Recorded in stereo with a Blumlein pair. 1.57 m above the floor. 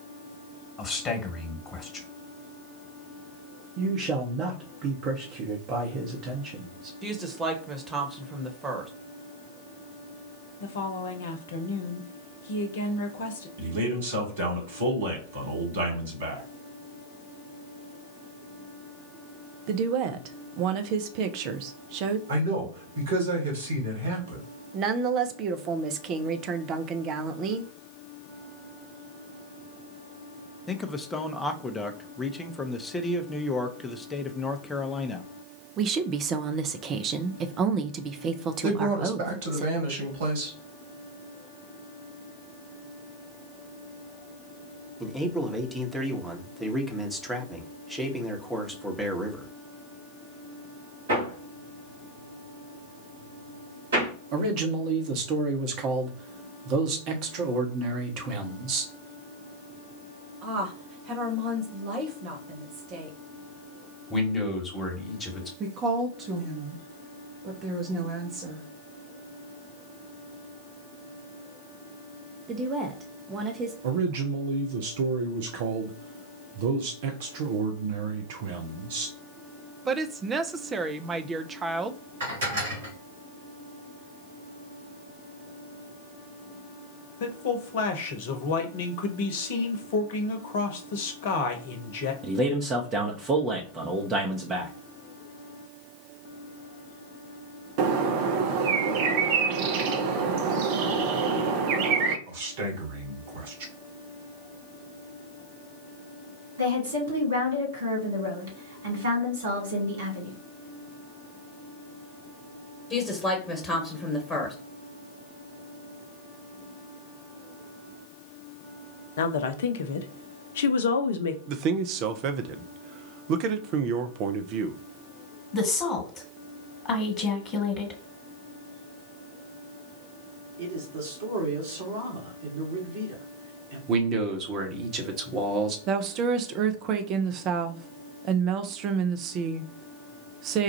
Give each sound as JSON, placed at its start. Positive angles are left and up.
{"t": 0.8, "sound": "a man speaking", "azimuth_deg": 20, "distance_m": 1.5}
{"t": 3.8, "sound": "a man speaking", "azimuth_deg": -40, "distance_m": 0.9}
{"t": 7.0, "sound": "a woman speaking", "azimuth_deg": -20, "distance_m": 1.2}
{"t": 10.6, "sound": "a woman speaking", "azimuth_deg": 60, "distance_m": 0.9}
{"t": 13.6, "sound": "a man speaking", "azimuth_deg": -60, "distance_m": 1.9}
{"t": 19.7, "sound": "a woman speaking", "azimuth_deg": -45, "distance_m": 0.5}
{"t": 22.3, "sound": "a man speaking", "azimuth_deg": -65, "distance_m": 1.7}
{"t": 24.7, "sound": "a woman speaking", "azimuth_deg": -35, "distance_m": 0.6}
{"t": 30.7, "sound": "a man speaking", "azimuth_deg": 10, "distance_m": 0.7}
{"t": 35.8, "sound": "a woman speaking", "azimuth_deg": -30, "distance_m": 0.6}
{"t": 38.6, "sound": "a woman speaking", "azimuth_deg": -55, "distance_m": 1.6}
{"t": 45.0, "sound": "a man speaking", "azimuth_deg": -5, "distance_m": 1.0}
{"t": 51.1, "sound": "hammering", "azimuth_deg": -70, "distance_m": 2.0}
{"t": 54.3, "sound": "a man speaking", "azimuth_deg": -40, "distance_m": 1.0}
{"t": 60.4, "sound": "a woman speaking", "azimuth_deg": -40, "distance_m": 1.4}
{"t": 64.1, "sound": "a man speaking", "azimuth_deg": 10, "distance_m": 1.4}
{"t": 65.6, "sound": "a woman speaking", "azimuth_deg": -25, "distance_m": 0.8}
{"t": 72.5, "sound": "a woman speaking", "azimuth_deg": -25, "distance_m": 0.7}
{"t": 73.8, "sound": "a man speaking", "azimuth_deg": -55, "distance_m": 0.6}
{"t": 79.8, "sound": "a woman speaking", "azimuth_deg": -20, "distance_m": 0.5}
{"t": 82.2, "sound": "dishes clattering", "azimuth_deg": -65, "distance_m": 1.8}
{"t": 87.2, "sound": "a man speaking", "azimuth_deg": 55, "distance_m": 1.0}
{"t": 92.2, "sound": "a man speaking", "azimuth_deg": -25, "distance_m": 0.8}
{"t": 97.8, "sound": "a bird", "azimuth_deg": -45, "distance_m": 0.6}
{"t": 102.3, "sound": "a man speaking", "azimuth_deg": -55, "distance_m": 1.4}
{"t": 106.6, "sound": "a woman speaking", "azimuth_deg": -65, "distance_m": 2.0}
{"t": 112.9, "sound": "a woman speaking", "azimuth_deg": 15, "distance_m": 1.4}
{"t": 119.2, "sound": "a woman speaking", "azimuth_deg": 60, "distance_m": 0.6}
{"t": 121.5, "sound": "a man speaking", "azimuth_deg": -40, "distance_m": 0.6}
{"t": 125.5, "sound": "a woman speaking", "azimuth_deg": 25, "distance_m": 1.6}
{"t": 130.6, "sound": "a man speaking", "azimuth_deg": -60, "distance_m": 1.4}
{"t": 133.9, "sound": "a man speaking", "azimuth_deg": -35, "distance_m": 1.0}
{"t": 135.9, "sound": "a woman speaking", "azimuth_deg": -35, "distance_m": 0.6}